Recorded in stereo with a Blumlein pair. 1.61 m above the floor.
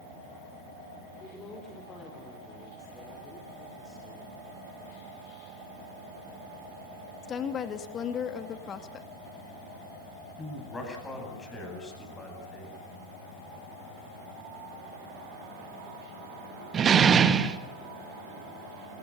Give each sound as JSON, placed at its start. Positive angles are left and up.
{"t": 1.2, "sound": "a woman speaking", "azimuth_deg": 15, "distance_m": 4.0}
{"t": 7.2, "sound": "a woman speaking", "azimuth_deg": 25, "distance_m": 2.5}
{"t": 10.4, "sound": "a man speaking", "azimuth_deg": 10, "distance_m": 10.0}
{"t": 16.7, "sound": "a door slam", "azimuth_deg": -25, "distance_m": 1.9}